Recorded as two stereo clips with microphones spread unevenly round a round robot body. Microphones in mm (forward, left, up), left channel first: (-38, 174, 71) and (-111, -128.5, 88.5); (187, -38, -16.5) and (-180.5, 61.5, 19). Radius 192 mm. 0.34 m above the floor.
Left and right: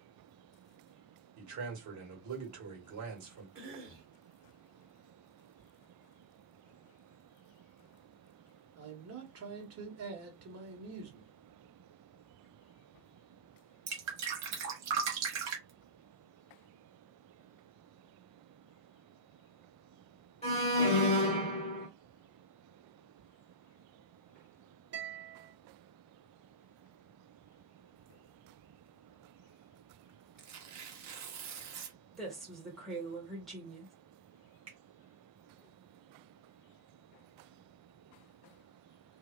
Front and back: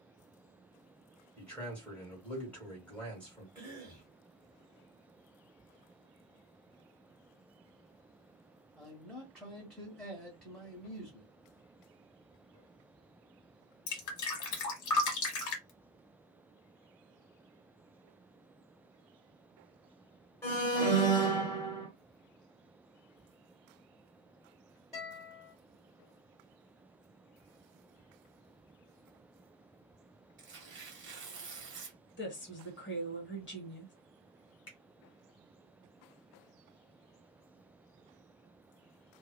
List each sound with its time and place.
1.4 s a man speaking: 95° right, 1.5 m
3.5 s a cough: 115° right, 1.7 m
8.8 s a man speaking: 95° right, 1.3 m
13.9 s dripping: 60° right, 0.8 m
20.4 s an alarm: 50° left, 1.8 m
24.9 s a guitar: 95° right, 1.4 m
30.4 s tearing paper: 135° right, 0.9 m
32.2 s a woman speaking: 10° right, 1.2 m
34.7 s a finger snap: 35° right, 1.8 m